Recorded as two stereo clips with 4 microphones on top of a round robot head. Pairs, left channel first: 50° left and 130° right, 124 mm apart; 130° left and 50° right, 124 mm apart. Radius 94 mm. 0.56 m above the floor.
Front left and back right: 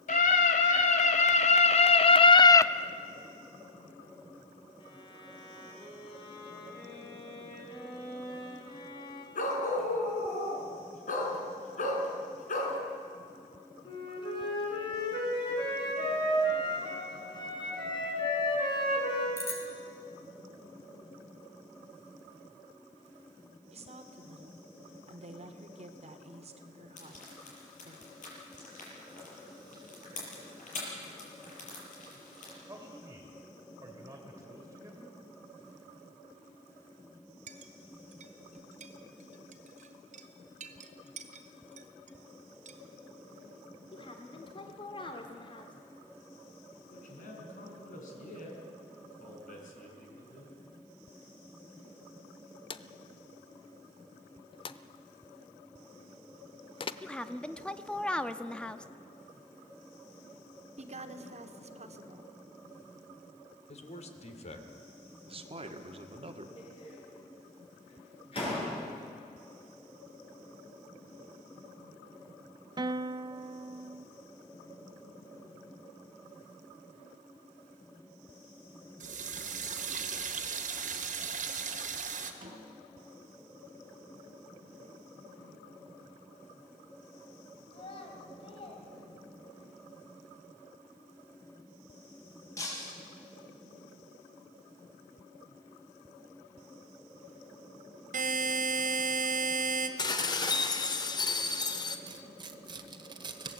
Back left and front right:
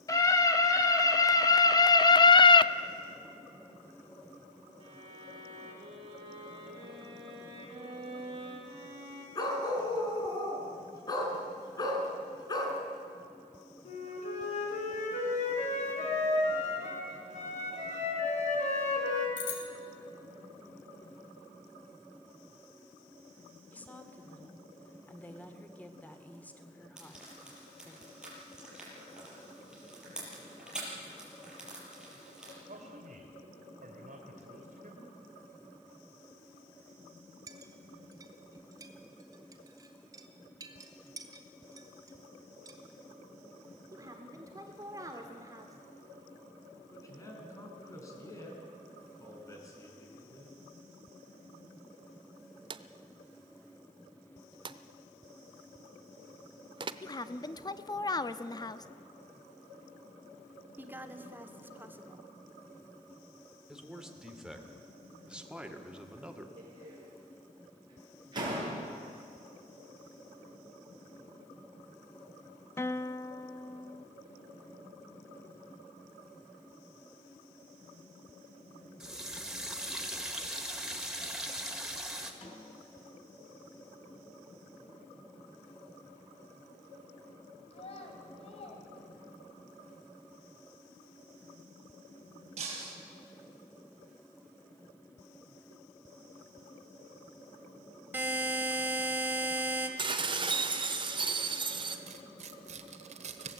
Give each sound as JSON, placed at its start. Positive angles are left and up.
{"t": 0.1, "sound": "a scream", "azimuth_deg": 65, "distance_m": 3.0}
{"t": 4.8, "sound": "a violin", "azimuth_deg": 0, "distance_m": 4.0}
{"t": 9.3, "sound": "a dog barking", "azimuth_deg": 70, "distance_m": 3.5}
{"t": 13.8, "sound": "a flute", "azimuth_deg": 105, "distance_m": 4.5}
{"t": 19.4, "sound": "a bicycle bell", "azimuth_deg": 120, "distance_m": 4.0}
{"t": 23.7, "sound": "a woman speaking", "azimuth_deg": -155, "distance_m": 2.0}
{"t": 27.0, "sound": "frying", "azimuth_deg": 35, "distance_m": 7.0}
{"t": 32.7, "sound": "a man speaking", "azimuth_deg": -60, "distance_m": 2.5}
{"t": 37.5, "sound": "a clink", "azimuth_deg": -110, "distance_m": 1.7}
{"t": 43.9, "sound": "a woman speaking", "azimuth_deg": 10, "distance_m": 1.7}
{"t": 46.9, "sound": "a man speaking", "azimuth_deg": 65, "distance_m": 5.5}
{"t": 52.7, "sound": "a drawer", "azimuth_deg": 0, "distance_m": 0.7}
{"t": 57.0, "sound": "a woman speaking", "azimuth_deg": 125, "distance_m": 0.9}
{"t": 60.8, "sound": "a woman speaking", "azimuth_deg": -120, "distance_m": 1.7}
{"t": 63.7, "sound": "a man speaking", "azimuth_deg": 35, "distance_m": 2.5}
{"t": 65.3, "sound": "a man speaking", "azimuth_deg": -130, "distance_m": 1.8}
{"t": 66.6, "sound": "a door slam", "azimuth_deg": 5, "distance_m": 7.5}
{"t": 72.8, "sound": "a guitar", "azimuth_deg": -170, "distance_m": 0.7}
{"t": 79.0, "sound": "a running tap", "azimuth_deg": -135, "distance_m": 1.9}
{"t": 82.4, "sound": "a snare drum", "azimuth_deg": 180, "distance_m": 3.0}
{"t": 87.7, "sound": "a child speaking", "azimuth_deg": 95, "distance_m": 3.0}
{"t": 92.6, "sound": "breaking glass", "azimuth_deg": -15, "distance_m": 5.0}
{"t": 98.1, "sound": "a buzzer", "azimuth_deg": -125, "distance_m": 1.5}
{"t": 100.0, "sound": "dishes clattering", "azimuth_deg": -5, "distance_m": 1.6}
{"t": 102.1, "sound": "tearing paper", "azimuth_deg": -75, "distance_m": 1.4}